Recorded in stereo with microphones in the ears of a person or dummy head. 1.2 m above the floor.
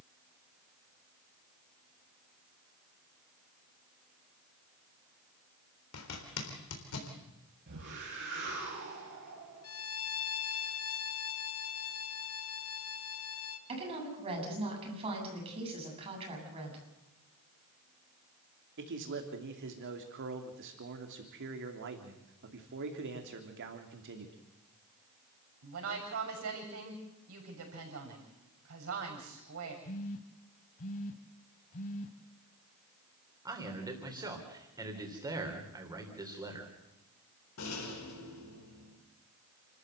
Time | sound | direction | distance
5.9 | a zipper | 75° left (ahead or behind) | 3.5 m
7.7 | a whoosh | 50° right (ahead or behind) | 5 m
9.6 | a violin | 65° left (ahead or behind) | 1.2 m
13.7 | a woman speaking | 35° right (ahead or behind) | 8.5 m
18.8 | a man speaking | 55° right (ahead or behind) | 2.5 m
25.6 | a woman speaking | 70° right (ahead or behind) | 6.5 m
29.9 | a phone buzzing | 35° left (ahead or behind) | 1.2 m
33.5 | a man speaking | 15° right (ahead or behind) | 3.5 m
37.6 | a rattle | 80° left | 4 m